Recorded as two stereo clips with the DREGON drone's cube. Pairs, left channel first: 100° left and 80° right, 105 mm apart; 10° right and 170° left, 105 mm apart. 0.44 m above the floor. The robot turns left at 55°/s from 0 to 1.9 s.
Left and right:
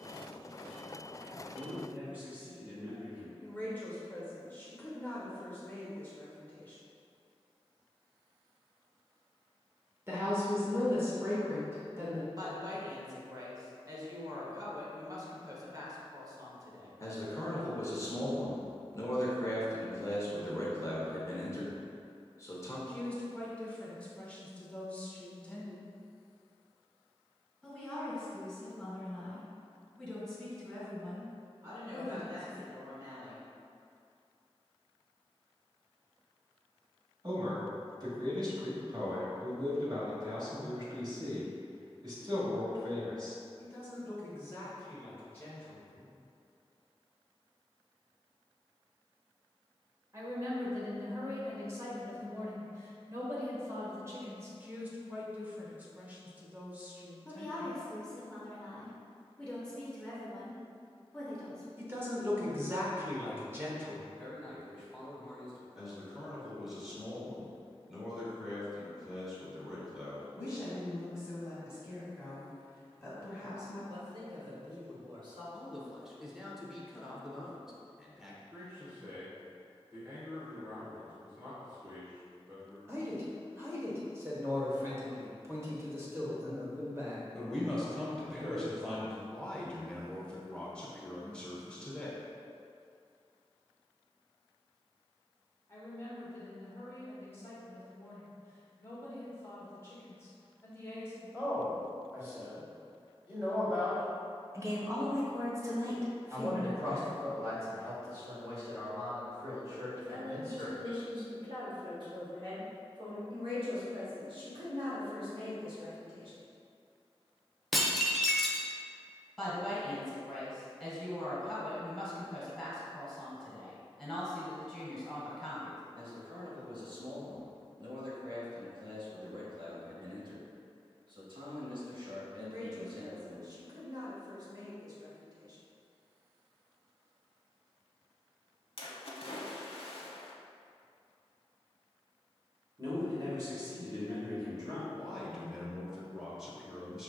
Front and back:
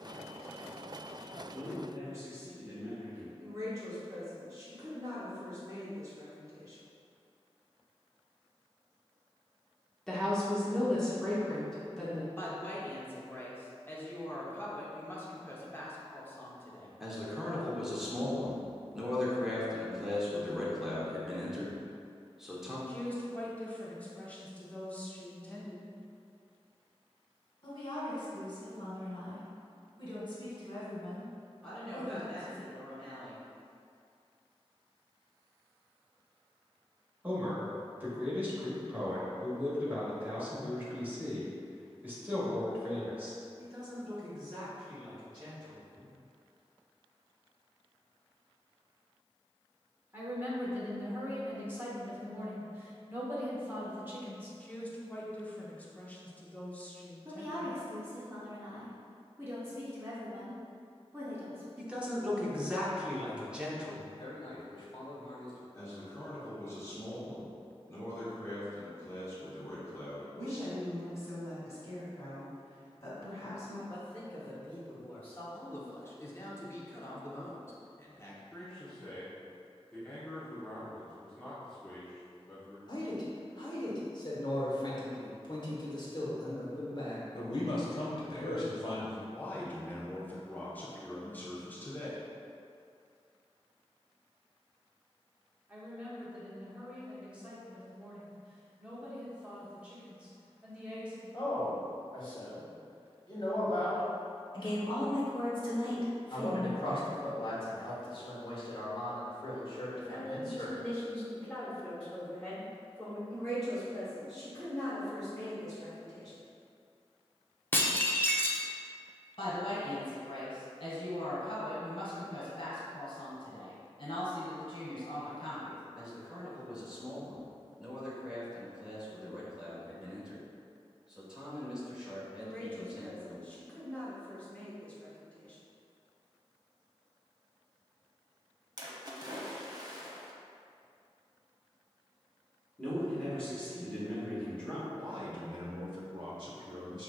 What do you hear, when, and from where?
1.5 s a man speaking: 120° right, 1.0 m; by 3.3 s 140° right, 1.0 m
3.4 s a woman speaking: 150° left, 1.3 m
10.1 s a woman speaking: 85° right, 1.0 m
12.4 s a woman speaking: 65° right, 0.9 m
17.0 s a man speaking: 85° left, 0.9 m
22.9 s a woman speaking: 45° left, 0.8 m
27.6 s a woman speaking: 15° left, 1.9 m
31.6 s a woman speaking: 85° right, 1.1 m
37.2 s a man speaking: 120° right, 1.6 m
43.6 s a man speaking: 155° left, 1.5 m
50.1 s a woman speaking: 125° right, 1.2 m
54.6 s a woman speaking: 55° right, 0.7 m
57.2 s a woman speaking: 165° left, 0.7 m
61.8 s a man speaking: 115° right, 0.8 m
64.1 s a man speaking: 20° left, 1.6 m
65.8 s a man speaking: 5° left, 1.3 m
70.4 s a woman speaking: 35° left, 1.7 m
73.9 s a man speaking: 80° right, 1.6 m
75.5 s a man speaking: straight ahead, 0.7 m
78.5 s a man speaking: 75° right, 0.9 m
82.9 s a man speaking: 25° right, 1.2 m
87.3 s a man speaking: 15° left, 1.5 m
89.3 s a man speaking: 35° left, 0.8 m
95.7 s a woman speaking: 105° left, 1.2 m
101.3 s a man speaking: 5° right, 1.6 m
104.5 s a woman speaking: 30° right, 1.2 m
106.3 s a man speaking: 20° right, 1.2 m
110.0 s a woman speaking: 85° right, 1.8 m
113.3 s a woman speaking: 95° right, 1.8 m
117.7 s dishes clattering: 5° left, 0.5 m
119.4 s a woman speaking: 15° left, 1.8 m
126.0 s a man speaking: 105° right, 1.4 m
132.4 s a woman speaking: 80° right, 1.1 m
138.8 s a splash: 125° left, 0.6 m
142.8 s a man speaking: 85° right, 1.4 m
144.9 s a man speaking: 165° right, 1.2 m